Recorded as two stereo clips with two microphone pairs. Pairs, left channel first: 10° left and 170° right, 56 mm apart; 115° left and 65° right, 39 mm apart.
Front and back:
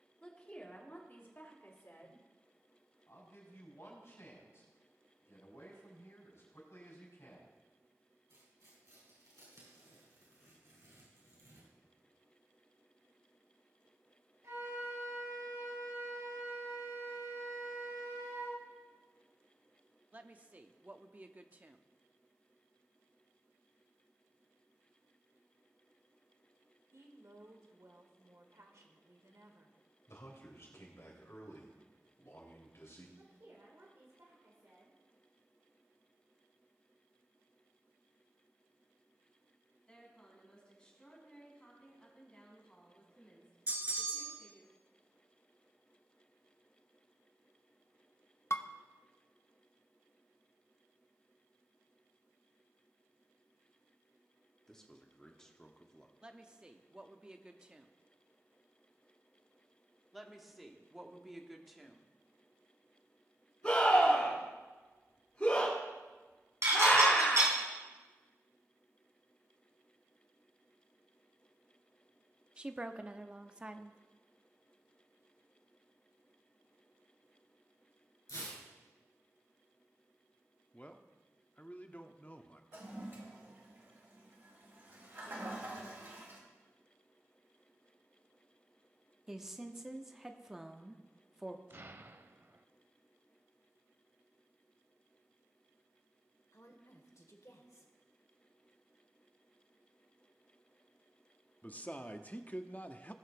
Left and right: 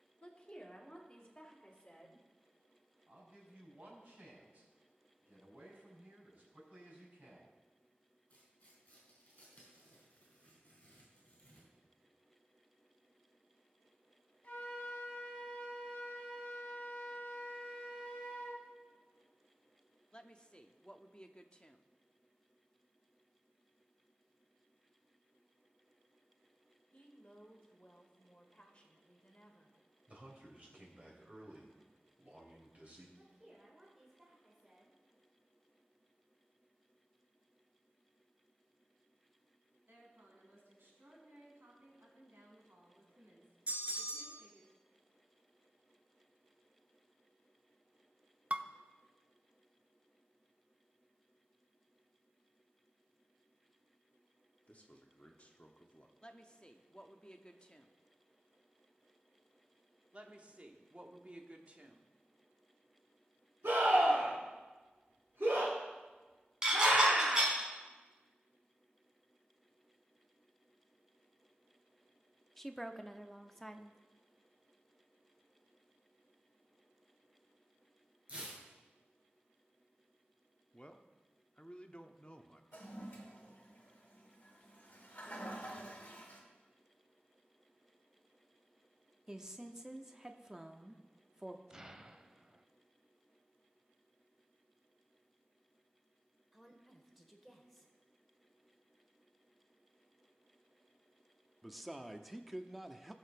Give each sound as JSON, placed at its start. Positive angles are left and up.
{"t": 0.2, "sound": "a woman speaking", "azimuth_deg": 65, "distance_m": 1.4}
{"t": 3.1, "sound": "a man speaking", "azimuth_deg": -25, "distance_m": 5.0}
{"t": 8.3, "sound": "tearing paper", "azimuth_deg": 165, "distance_m": 5.0}
{"t": 14.4, "sound": "a flute", "azimuth_deg": 165, "distance_m": 4.0}
{"t": 20.1, "sound": "a woman speaking", "azimuth_deg": 165, "distance_m": 0.7}
{"t": 26.9, "sound": "a woman speaking", "azimuth_deg": 170, "distance_m": 1.9}
{"t": 30.1, "sound": "a man speaking", "azimuth_deg": -20, "distance_m": 3.0}
{"t": 33.2, "sound": "a woman speaking", "azimuth_deg": -145, "distance_m": 2.5}
{"t": 39.9, "sound": "a woman speaking", "azimuth_deg": -65, "distance_m": 4.0}
{"t": 43.7, "sound": "a bell", "azimuth_deg": -115, "distance_m": 1.5}
{"t": 48.5, "sound": "dishes clattering", "azimuth_deg": -25, "distance_m": 0.5}
{"t": 54.7, "sound": "a man speaking", "azimuth_deg": 85, "distance_m": 0.9}
{"t": 56.2, "sound": "a woman speaking", "azimuth_deg": 145, "distance_m": 0.7}
{"t": 60.1, "sound": "a woman speaking", "azimuth_deg": -90, "distance_m": 1.1}
{"t": 63.6, "sound": "a scream", "azimuth_deg": -60, "distance_m": 5.0}
{"t": 66.6, "sound": "dishes clattering", "azimuth_deg": -140, "distance_m": 3.5}
{"t": 72.6, "sound": "a woman speaking", "azimuth_deg": -160, "distance_m": 0.6}
{"t": 78.3, "sound": "tearing paper", "azimuth_deg": -10, "distance_m": 3.0}
{"t": 80.7, "sound": "a man speaking", "azimuth_deg": 60, "distance_m": 0.8}
{"t": 82.7, "sound": "a toilet flushing", "azimuth_deg": 150, "distance_m": 2.0}
{"t": 89.3, "sound": "a woman speaking", "azimuth_deg": -105, "distance_m": 0.8}
{"t": 91.7, "sound": "an explosion", "azimuth_deg": -140, "distance_m": 0.5}
{"t": 96.5, "sound": "a woman speaking", "azimuth_deg": 20, "distance_m": 1.7}
{"t": 101.6, "sound": "a man speaking", "azimuth_deg": 10, "distance_m": 0.6}